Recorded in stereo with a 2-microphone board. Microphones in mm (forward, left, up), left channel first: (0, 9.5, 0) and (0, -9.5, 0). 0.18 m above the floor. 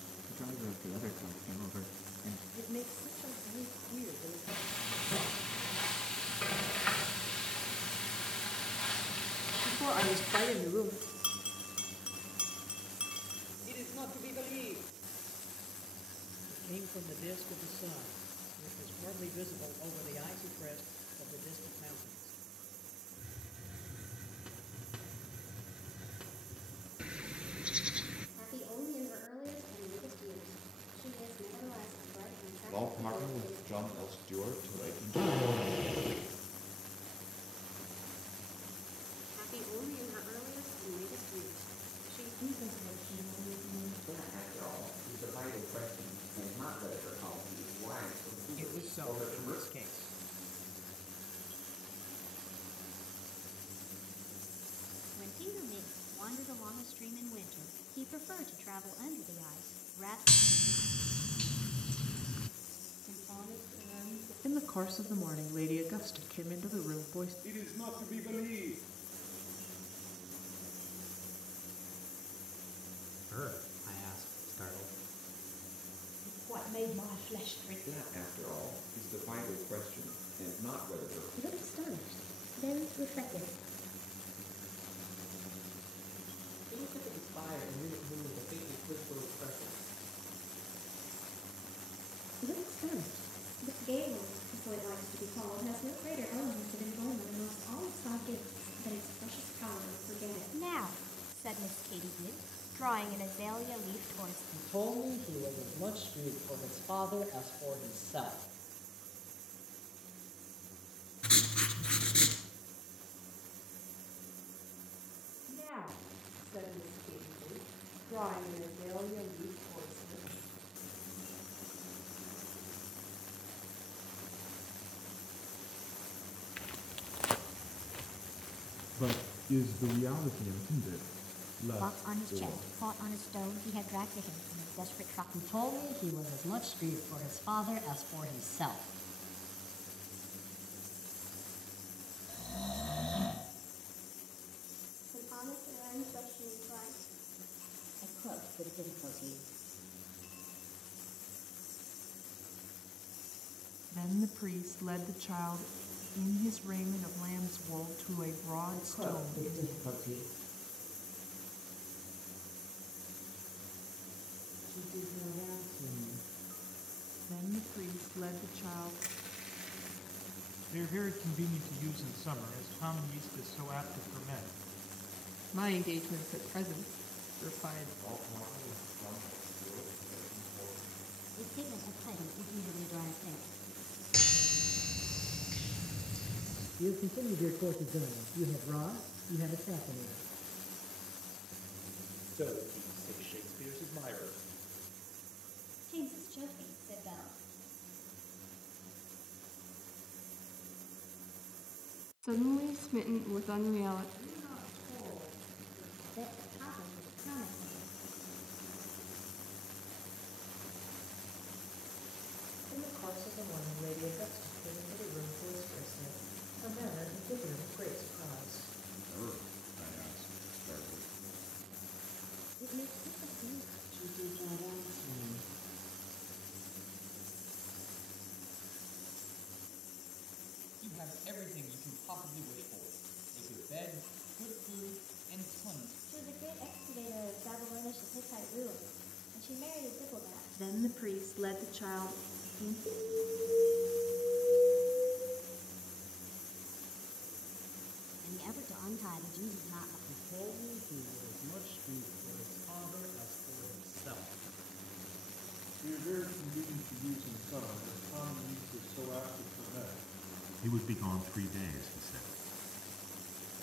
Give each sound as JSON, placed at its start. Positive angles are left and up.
{"t": 0.3, "sound": "a man speaking", "side_deg": -30, "distance_m": 1.4}
{"t": 2.5, "sound": "a woman speaking", "side_deg": 20, "distance_m": 4.5}
{"t": 4.5, "sound": "frying", "side_deg": 85, "distance_m": 4.5}
{"t": 9.7, "sound": "a woman speaking", "side_deg": -10, "distance_m": 1.6}
{"t": 11.0, "sound": "a bell", "side_deg": -85, "distance_m": 1.7}
{"t": 13.7, "sound": "a man speaking", "side_deg": 60, "distance_m": 4.5}
{"t": 16.5, "sound": "a man speaking", "side_deg": 70, "distance_m": 3.0}
{"t": 23.2, "sound": "a hiss", "side_deg": -50, "distance_m": 2.0}
{"t": 27.0, "sound": "a bird", "side_deg": -75, "distance_m": 0.7}
{"t": 28.4, "sound": "a woman speaking", "side_deg": 65, "distance_m": 7.5}
{"t": 32.7, "sound": "a man speaking", "side_deg": 10, "distance_m": 4.0}
{"t": 35.1, "sound": "a drill", "side_deg": 15, "distance_m": 9.5}
{"t": 39.4, "sound": "a woman speaking", "side_deg": -50, "distance_m": 2.0}
{"t": 42.4, "sound": "a woman speaking", "side_deg": -40, "distance_m": 8.5}
{"t": 44.1, "sound": "a man speaking", "side_deg": -20, "distance_m": 7.5}
{"t": 48.6, "sound": "a man speaking", "side_deg": -25, "distance_m": 1.6}
{"t": 55.2, "sound": "a woman speaking", "side_deg": 25, "distance_m": 1.5}
{"t": 60.3, "sound": "a chime", "side_deg": 55, "distance_m": 0.6}
{"t": 63.1, "sound": "a woman speaking", "side_deg": -25, "distance_m": 3.5}
{"t": 64.4, "sound": "a woman speaking", "side_deg": -5, "distance_m": 1.4}
{"t": 67.4, "sound": "a man speaking", "side_deg": -50, "distance_m": 4.0}
{"t": 73.3, "sound": "a man speaking", "side_deg": 20, "distance_m": 2.0}
{"t": 76.2, "sound": "a woman speaking", "side_deg": 70, "distance_m": 5.0}
{"t": 77.9, "sound": "a man speaking", "side_deg": 0, "distance_m": 4.5}
{"t": 81.4, "sound": "a woman speaking", "side_deg": 60, "distance_m": 3.5}
{"t": 86.7, "sound": "a man speaking", "side_deg": 70, "distance_m": 6.5}
{"t": 92.4, "sound": "a woman speaking", "side_deg": -15, "distance_m": 2.5}
{"t": 93.8, "sound": "a woman speaking", "side_deg": 50, "distance_m": 4.0}
{"t": 100.5, "sound": "a woman speaking", "side_deg": -15, "distance_m": 1.2}
{"t": 104.5, "sound": "a man speaking", "side_deg": -35, "distance_m": 4.5}
{"t": 111.2, "sound": "writing", "side_deg": 65, "distance_m": 2.0}
{"t": 115.5, "sound": "a woman speaking", "side_deg": -35, "distance_m": 8.0}
{"t": 120.3, "sound": "a dropped coin", "side_deg": -55, "distance_m": 9.5}
{"t": 126.6, "sound": "footsteps", "side_deg": 65, "distance_m": 1.1}
{"t": 129.0, "sound": "a man speaking", "side_deg": 20, "distance_m": 1.7}
{"t": 131.8, "sound": "a woman speaking", "side_deg": -10, "distance_m": 1.1}
{"t": 135.3, "sound": "a man speaking", "side_deg": -30, "distance_m": 1.5}
{"t": 142.3, "sound": "snoring", "side_deg": 65, "distance_m": 4.5}
{"t": 145.1, "sound": "a woman speaking", "side_deg": -15, "distance_m": 7.0}
{"t": 148.0, "sound": "a woman speaking", "side_deg": -45, "distance_m": 5.0}
{"t": 153.9, "sound": "a woman speaking", "side_deg": -30, "distance_m": 1.4}
{"t": 158.7, "sound": "a woman speaking", "side_deg": 55, "distance_m": 7.0}
{"t": 164.7, "sound": "a woman speaking", "side_deg": 50, "distance_m": 4.0}
{"t": 167.2, "sound": "a woman speaking", "side_deg": -35, "distance_m": 1.7}
{"t": 169.0, "sound": "crushing", "side_deg": -45, "distance_m": 3.5}
{"t": 170.7, "sound": "a man speaking", "side_deg": 20, "distance_m": 1.4}
{"t": 175.5, "sound": "a woman speaking", "side_deg": 15, "distance_m": 1.2}
{"t": 178.0, "sound": "a man speaking", "side_deg": 15, "distance_m": 5.5}
{"t": 181.4, "sound": "a woman speaking", "side_deg": -15, "distance_m": 1.6}
{"t": 184.1, "sound": "a chime", "side_deg": 45, "distance_m": 5.0}
{"t": 186.8, "sound": "a man speaking", "side_deg": -35, "distance_m": 1.8}
{"t": 192.3, "sound": "a man speaking", "side_deg": -20, "distance_m": 4.5}
{"t": 195.9, "sound": "a woman speaking", "side_deg": -20, "distance_m": 5.5}
{"t": 202.2, "sound": "a woman speaking", "side_deg": -40, "distance_m": 1.6}
{"t": 204.2, "sound": "a woman speaking", "side_deg": -65, "distance_m": 8.0}
{"t": 206.0, "sound": "a woman speaking", "side_deg": -45, "distance_m": 3.0}
{"t": 212.7, "sound": "a woman speaking", "side_deg": 75, "distance_m": 9.0}
{"t": 219.1, "sound": "a man speaking", "side_deg": 45, "distance_m": 2.0}
{"t": 222.6, "sound": "a woman speaking", "side_deg": -45, "distance_m": 2.5}
{"t": 223.9, "sound": "a woman speaking", "side_deg": 25, "distance_m": 5.0}
{"t": 230.8, "sound": "a man speaking", "side_deg": 45, "distance_m": 4.0}
{"t": 236.1, "sound": "a woman speaking", "side_deg": 50, "distance_m": 5.0}
{"t": 240.6, "sound": "a woman speaking", "side_deg": 35, "distance_m": 2.5}
{"t": 242.9, "sound": "an alarm", "side_deg": -5, "distance_m": 7.0}
{"t": 248.2, "sound": "a woman speaking", "side_deg": 15, "distance_m": 1.5}
{"t": 250.1, "sound": "a man speaking", "side_deg": -15, "distance_m": 1.8}
{"t": 255.8, "sound": "a man speaking", "side_deg": -55, "distance_m": 4.0}
{"t": 260.6, "sound": "a man speaking", "side_deg": -45, "distance_m": 2.5}